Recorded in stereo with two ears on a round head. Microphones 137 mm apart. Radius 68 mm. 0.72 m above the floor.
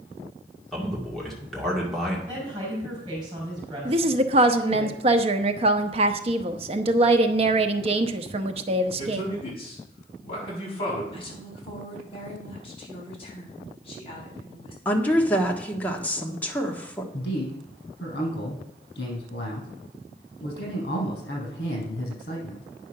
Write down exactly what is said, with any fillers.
Some of the boys darted by and hiding her face on his breast. This is the cause of men's pleasure in recalling past evils and delight in narrating dangers from which they have escaped. Petronides, where have you followed? I shall look forward very much to your return, she added in a whisper. Under that he got some turf for... Indeed, her uncle, James Blount, was getting almost out of hand in his excitement.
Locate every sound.
0.7 s a man speaking: centre (ahead or behind), 2 m
2.3 s a woman speaking: 30° right (ahead or behind), 4.5 m
3.9 s a woman speaking: 40° right (ahead or behind), 0.8 m
9.0 s a man speaking: 35° left (ahead or behind), 6 m
11.1 s a woman speaking: 40° left (ahead or behind), 4 m
14.8 s a woman speaking: 10° left (ahead or behind), 1.4 m
17.1 s a man speaking: 75° left (ahead or behind), 5.5 m